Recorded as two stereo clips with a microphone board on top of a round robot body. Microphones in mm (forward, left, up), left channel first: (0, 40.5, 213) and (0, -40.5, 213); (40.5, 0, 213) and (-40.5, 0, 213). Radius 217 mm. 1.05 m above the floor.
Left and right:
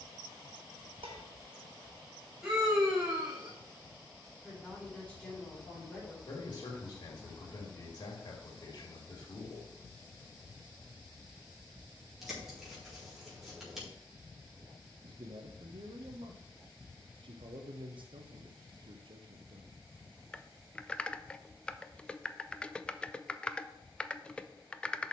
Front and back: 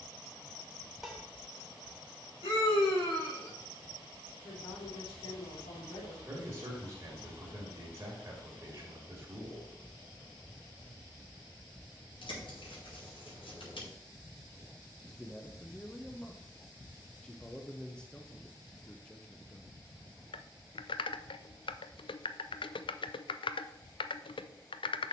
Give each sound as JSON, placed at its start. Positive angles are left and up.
{"t": 1.0, "sound": "dishes clattering", "azimuth_deg": -90, "distance_m": 1.1}
{"t": 2.4, "sound": "a scream", "azimuth_deg": -10, "distance_m": 3.5}
{"t": 4.4, "sound": "a woman speaking", "azimuth_deg": 15, "distance_m": 4.0}
{"t": 6.2, "sound": "a man speaking", "azimuth_deg": 125, "distance_m": 2.5}
{"t": 12.2, "sound": "a bird", "azimuth_deg": -5, "distance_m": 4.0}
{"t": 15.0, "sound": "a man speaking", "azimuth_deg": -80, "distance_m": 0.9}
{"t": 20.3, "sound": "typing on a keyboard", "azimuth_deg": 10, "distance_m": 0.5}